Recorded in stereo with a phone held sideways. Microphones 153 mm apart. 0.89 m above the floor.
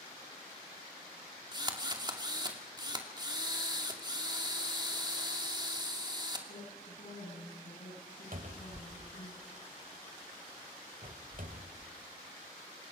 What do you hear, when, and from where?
1.5 s a drill: 30° right (ahead or behind), 2.5 m
6.5 s a woman speaking: 85° left, 10 m
8.3 s a cupboard door: 65° right (ahead or behind), 1.5 m